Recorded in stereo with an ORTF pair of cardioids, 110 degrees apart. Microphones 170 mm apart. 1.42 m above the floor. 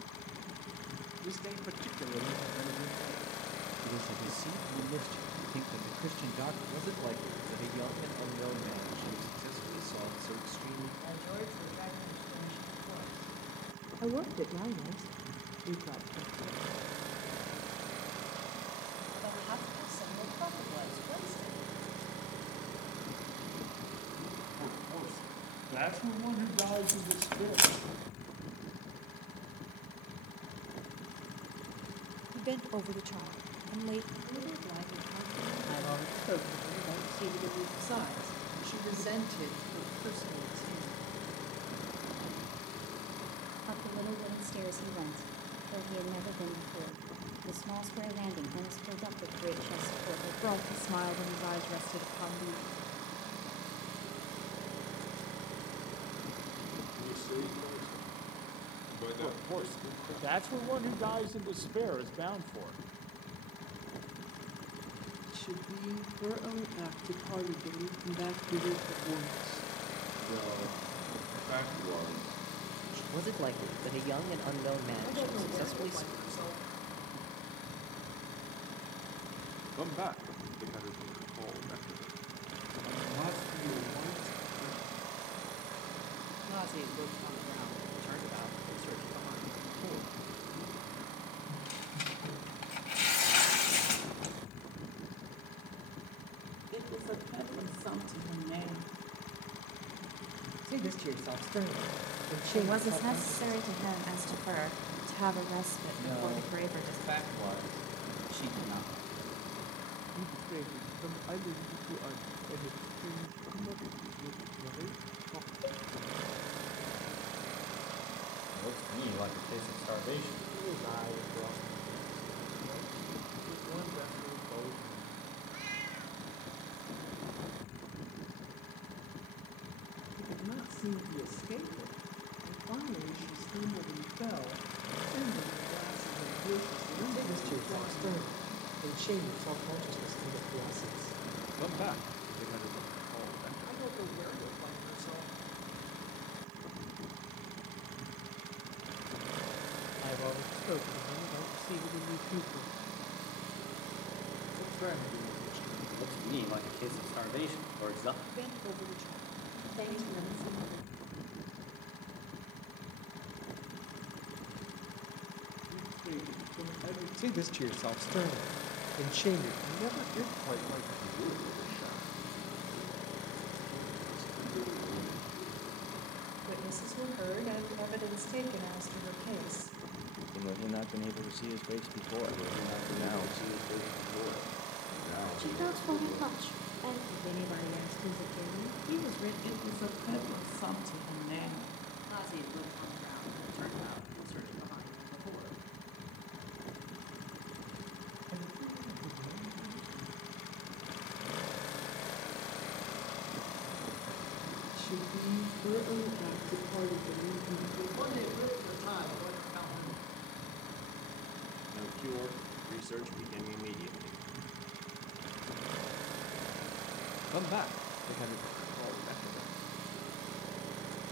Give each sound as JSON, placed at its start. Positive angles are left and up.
{"t": 1.2, "sound": "a man speaking", "azimuth_deg": -25, "distance_m": 0.9}
{"t": 3.8, "sound": "a man speaking", "azimuth_deg": -70, "distance_m": 0.5}
{"t": 6.7, "sound": "a man speaking", "azimuth_deg": -65, "distance_m": 1.0}
{"t": 11.0, "sound": "a woman speaking", "azimuth_deg": 65, "distance_m": 2.0}
{"t": 14.0, "sound": "a woman speaking", "azimuth_deg": -20, "distance_m": 0.8}
{"t": 19.1, "sound": "a woman speaking", "azimuth_deg": -60, "distance_m": 2.5}
{"t": 24.6, "sound": "a man speaking", "azimuth_deg": -50, "distance_m": 1.8}
{"t": 26.6, "sound": "tape being pulled", "azimuth_deg": -10, "distance_m": 1.3}
{"t": 32.3, "sound": "a woman speaking", "azimuth_deg": -35, "distance_m": 0.5}
{"t": 34.1, "sound": "a woman speaking", "azimuth_deg": -60, "distance_m": 1.7}
{"t": 35.7, "sound": "a woman speaking", "azimuth_deg": 45, "distance_m": 1.1}
{"t": 37.8, "sound": "a woman speaking", "azimuth_deg": -65, "distance_m": 1.7}
{"t": 43.7, "sound": "a woman speaking", "azimuth_deg": -45, "distance_m": 1.1}
{"t": 50.4, "sound": "a woman speaking", "azimuth_deg": 55, "distance_m": 0.6}
{"t": 57.0, "sound": "a man speaking", "azimuth_deg": 55, "distance_m": 1.3}
{"t": 59.2, "sound": "a man speaking", "azimuth_deg": -30, "distance_m": 0.5}
{"t": 65.2, "sound": "a woman speaking", "azimuth_deg": 5, "distance_m": 0.9}
{"t": 70.2, "sound": "a man speaking", "azimuth_deg": -60, "distance_m": 1.6}
{"t": 73.1, "sound": "a man speaking", "azimuth_deg": -50, "distance_m": 0.6}
{"t": 75.0, "sound": "a woman speaking", "azimuth_deg": 70, "distance_m": 2.5}
{"t": 79.8, "sound": "a man speaking", "azimuth_deg": -10, "distance_m": 0.9}
{"t": 82.8, "sound": "a man speaking", "azimuth_deg": -70, "distance_m": 1.8}
{"t": 86.5, "sound": "a woman speaking", "azimuth_deg": -50, "distance_m": 0.9}
{"t": 91.5, "sound": "tearing paper", "azimuth_deg": 65, "distance_m": 2.5}
{"t": 96.7, "sound": "a woman speaking", "azimuth_deg": -55, "distance_m": 1.5}
{"t": 100.7, "sound": "a man speaking", "azimuth_deg": -50, "distance_m": 0.8}
{"t": 102.5, "sound": "a woman speaking", "azimuth_deg": -70, "distance_m": 1.0}
{"t": 106.0, "sound": "a man speaking", "azimuth_deg": -45, "distance_m": 1.7}
{"t": 110.2, "sound": "a woman speaking", "azimuth_deg": -15, "distance_m": 0.6}
{"t": 115.6, "sound": "a cowbell", "azimuth_deg": 70, "distance_m": 0.9}
{"t": 118.5, "sound": "a man speaking", "azimuth_deg": 40, "distance_m": 1.4}
{"t": 120.5, "sound": "a man speaking", "azimuth_deg": -35, "distance_m": 1.3}
{"t": 125.5, "sound": "a cat meowing", "azimuth_deg": -65, "distance_m": 2.5}
{"t": 130.2, "sound": "a woman speaking", "azimuth_deg": 50, "distance_m": 0.9}
{"t": 137.1, "sound": "a man speaking", "azimuth_deg": -45, "distance_m": 1.5}
{"t": 141.6, "sound": "a man speaking", "azimuth_deg": 65, "distance_m": 0.7}
{"t": 143.7, "sound": "a woman speaking", "azimuth_deg": 65, "distance_m": 1.8}
{"t": 150.0, "sound": "a woman speaking", "azimuth_deg": 50, "distance_m": 0.5}
{"t": 154.6, "sound": "a man speaking", "azimuth_deg": 70, "distance_m": 1.6}
{"t": 155.9, "sound": "a man speaking", "azimuth_deg": 65, "distance_m": 1.5}
{"t": 158.2, "sound": "a woman speaking", "azimuth_deg": -40, "distance_m": 1.3}
{"t": 159.5, "sound": "a woman speaking", "azimuth_deg": 45, "distance_m": 1.2}
{"t": 165.7, "sound": "a woman speaking", "azimuth_deg": 60, "distance_m": 1.3}
{"t": 167.2, "sound": "a man speaking", "azimuth_deg": 50, "distance_m": 0.6}
{"t": 169.6, "sound": "a man speaking", "azimuth_deg": 45, "distance_m": 0.9}
{"t": 171.0, "sound": "a man speaking", "azimuth_deg": 65, "distance_m": 2.5}
{"t": 176.5, "sound": "a woman speaking", "azimuth_deg": -60, "distance_m": 2.0}
{"t": 180.3, "sound": "a man speaking", "azimuth_deg": 35, "distance_m": 0.6}
{"t": 182.3, "sound": "a man speaking", "azimuth_deg": 60, "distance_m": 1.5}
{"t": 185.4, "sound": "a woman speaking", "azimuth_deg": -30, "distance_m": 1.2}
{"t": 187.1, "sound": "a woman speaking", "azimuth_deg": 60, "distance_m": 0.7}
{"t": 189.4, "sound": "a woman speaking", "azimuth_deg": 55, "distance_m": 1.8}
{"t": 192.1, "sound": "a woman speaking", "azimuth_deg": 65, "distance_m": 2.5}
{"t": 198.3, "sound": "a man speaking", "azimuth_deg": -35, "distance_m": 1.5}
{"t": 204.7, "sound": "a woman speaking", "azimuth_deg": 60, "distance_m": 1.6}
{"t": 207.7, "sound": "a man speaking", "azimuth_deg": 70, "distance_m": 2.5}
{"t": 211.7, "sound": "a man speaking", "azimuth_deg": 0, "distance_m": 1.0}
{"t": 217.3, "sound": "a man speaking", "azimuth_deg": 70, "distance_m": 0.8}